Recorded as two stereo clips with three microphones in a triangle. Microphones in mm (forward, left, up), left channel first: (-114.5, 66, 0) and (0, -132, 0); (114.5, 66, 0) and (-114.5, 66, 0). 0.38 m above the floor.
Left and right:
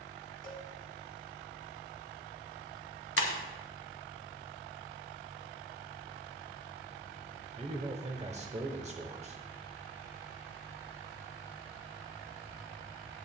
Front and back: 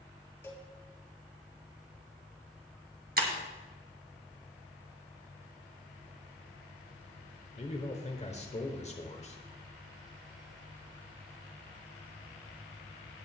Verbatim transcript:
Maybe they'll think I stole this horse.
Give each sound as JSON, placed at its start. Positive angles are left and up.
{"t": 0.4, "sound": "a cowbell", "azimuth_deg": 80, "distance_m": 2.0}
{"t": 3.2, "sound": "breaking glass", "azimuth_deg": 135, "distance_m": 1.7}
{"t": 7.6, "sound": "a man speaking", "azimuth_deg": -30, "distance_m": 1.0}